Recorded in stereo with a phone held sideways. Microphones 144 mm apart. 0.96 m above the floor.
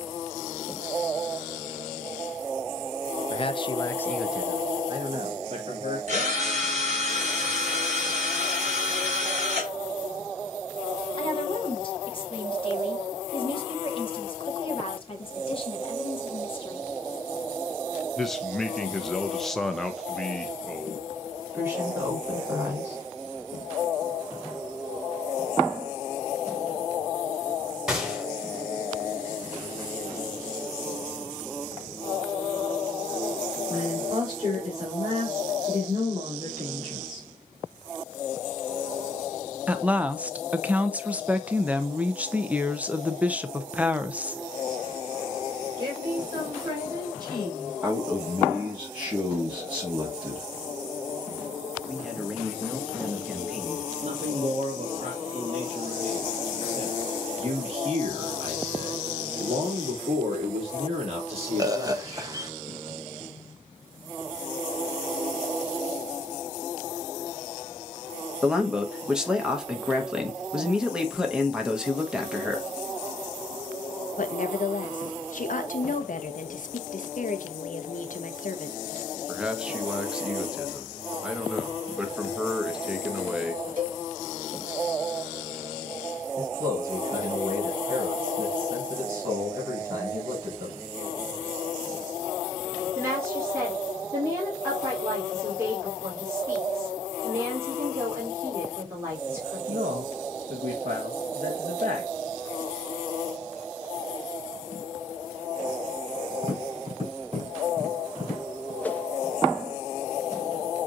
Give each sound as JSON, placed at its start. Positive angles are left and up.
{"t": 3.3, "sound": "a man speaking", "side_deg": 45, "distance_m": 0.7}
{"t": 6.1, "sound": "a drill", "side_deg": -55, "distance_m": 4.5}
{"t": 11.2, "sound": "a woman speaking", "side_deg": 40, "distance_m": 1.2}
{"t": 18.2, "sound": "a man speaking", "side_deg": 0, "distance_m": 0.6}
{"t": 21.5, "sound": "a woman speaking", "side_deg": -20, "distance_m": 3.0}
{"t": 27.9, "sound": "a gunshot", "side_deg": -5, "distance_m": 1.5}
{"t": 33.7, "sound": "a woman speaking", "side_deg": -30, "distance_m": 2.5}
{"t": 39.7, "sound": "a woman speaking", "side_deg": -10, "distance_m": 0.6}
{"t": 45.8, "sound": "a woman speaking", "side_deg": -30, "distance_m": 3.5}
{"t": 47.8, "sound": "a man speaking", "side_deg": -10, "distance_m": 1.1}
{"t": 51.9, "sound": "a man speaking", "side_deg": -5, "distance_m": 1.4}
{"t": 54.0, "sound": "a man speaking", "side_deg": -45, "distance_m": 1.6}
{"t": 57.4, "sound": "a man speaking", "side_deg": -45, "distance_m": 2.5}
{"t": 61.6, "sound": "a bird", "side_deg": -25, "distance_m": 0.6}
{"t": 68.4, "sound": "a man speaking", "side_deg": -5, "distance_m": 0.9}
{"t": 74.2, "sound": "a woman speaking", "side_deg": 65, "distance_m": 0.7}
{"t": 79.3, "sound": "a man speaking", "side_deg": -5, "distance_m": 1.0}
{"t": 83.8, "sound": "a cowbell", "side_deg": -75, "distance_m": 1.9}
{"t": 86.4, "sound": "a man speaking", "side_deg": -25, "distance_m": 4.0}
{"t": 93.0, "sound": "a woman speaking", "side_deg": -20, "distance_m": 3.0}
{"t": 99.7, "sound": "a man speaking", "side_deg": -55, "distance_m": 1.2}
{"t": 106.4, "sound": "tapping", "side_deg": -45, "distance_m": 3.5}
{"t": 108.8, "sound": "a whoosh", "side_deg": 10, "distance_m": 0.7}